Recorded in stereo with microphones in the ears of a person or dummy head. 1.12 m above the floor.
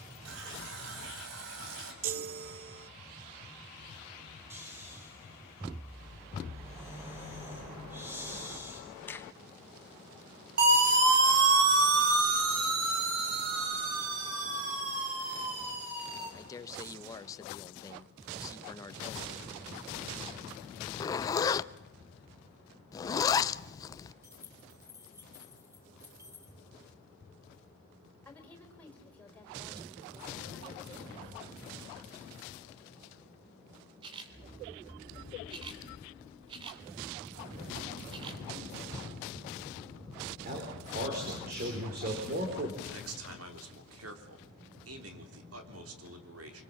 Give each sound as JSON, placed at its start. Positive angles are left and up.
{"t": 0.2, "sound": "a running tap", "side_deg": -85, "distance_m": 4.0}
{"t": 2.0, "sound": "a chime", "side_deg": -45, "distance_m": 0.6}
{"t": 4.5, "sound": "snoring", "side_deg": -15, "distance_m": 3.5}
{"t": 9.1, "sound": "a crack", "side_deg": 10, "distance_m": 1.1}
{"t": 10.6, "sound": "a siren", "side_deg": -50, "distance_m": 3.0}
{"t": 16.3, "sound": "a man speaking", "side_deg": 25, "distance_m": 1.1}
{"t": 20.8, "sound": "a zipper", "side_deg": 25, "distance_m": 0.6}
{"t": 24.2, "sound": "keys jangling", "side_deg": -15, "distance_m": 2.5}
{"t": 28.2, "sound": "a woman speaking", "side_deg": 10, "distance_m": 4.0}
{"t": 34.0, "sound": "a camera shutter", "side_deg": -30, "distance_m": 2.5}
{"t": 38.9, "sound": "a shout", "side_deg": 5, "distance_m": 3.5}
{"t": 40.5, "sound": "a man speaking", "side_deg": -50, "distance_m": 4.5}
{"t": 42.8, "sound": "a man speaking", "side_deg": -85, "distance_m": 3.5}